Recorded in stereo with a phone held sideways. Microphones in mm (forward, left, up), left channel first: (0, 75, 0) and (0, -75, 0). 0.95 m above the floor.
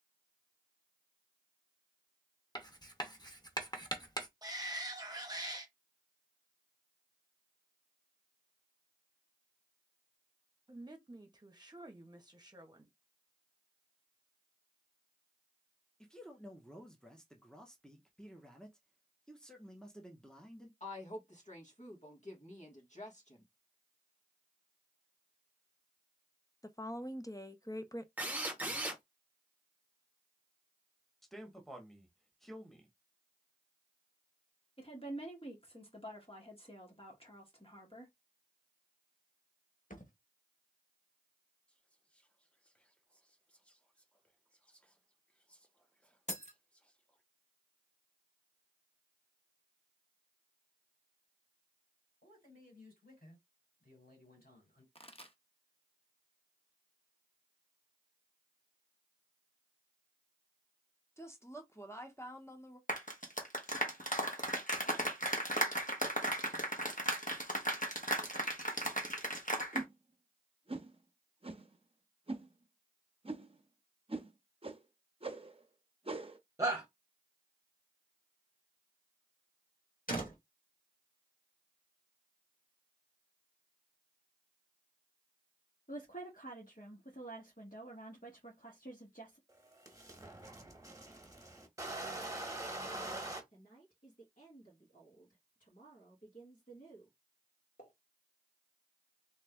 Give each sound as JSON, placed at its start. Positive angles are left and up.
{"t": 2.5, "sound": "writing", "side_deg": 25, "distance_m": 0.7}
{"t": 4.4, "sound": "a shout", "side_deg": -25, "distance_m": 1.2}
{"t": 10.7, "sound": "a woman speaking", "side_deg": -25, "distance_m": 1.1}
{"t": 16.0, "sound": "a man speaking", "side_deg": 5, "distance_m": 0.9}
{"t": 20.8, "sound": "a woman speaking", "side_deg": 55, "distance_m": 2.0}
{"t": 26.6, "sound": "a woman speaking", "side_deg": 25, "distance_m": 0.5}
{"t": 28.2, "sound": "a drill", "side_deg": -10, "distance_m": 1.0}
{"t": 31.2, "sound": "a man speaking", "side_deg": 0, "distance_m": 1.0}
{"t": 34.8, "sound": "a woman speaking", "side_deg": 40, "distance_m": 1.7}
{"t": 39.9, "sound": "a thud", "side_deg": 60, "distance_m": 1.1}
{"t": 41.7, "sound": "whispering", "side_deg": 10, "distance_m": 0.9}
{"t": 46.3, "sound": "breaking glass", "side_deg": 50, "distance_m": 1.1}
{"t": 52.2, "sound": "a man speaking", "side_deg": 80, "distance_m": 2.5}
{"t": 55.0, "sound": "a pop", "side_deg": 40, "distance_m": 0.7}
{"t": 61.2, "sound": "a woman speaking", "side_deg": 15, "distance_m": 0.9}
{"t": 62.9, "sound": "a clap", "side_deg": 60, "distance_m": 1.0}
{"t": 69.7, "sound": "a whoosh", "side_deg": -40, "distance_m": 0.6}
{"t": 76.6, "sound": "a shout", "side_deg": -20, "distance_m": 1.2}
{"t": 80.1, "sound": "a door slam", "side_deg": 70, "distance_m": 1.9}
{"t": 85.9, "sound": "a woman speaking", "side_deg": 65, "distance_m": 1.1}
{"t": 89.5, "sound": "an explosion", "side_deg": -25, "distance_m": 0.9}
{"t": 91.8, "sound": "crushing", "side_deg": -20, "distance_m": 0.9}
{"t": 93.5, "sound": "a woman speaking", "side_deg": 60, "distance_m": 2.0}
{"t": 97.8, "sound": "a pop", "side_deg": 65, "distance_m": 2.5}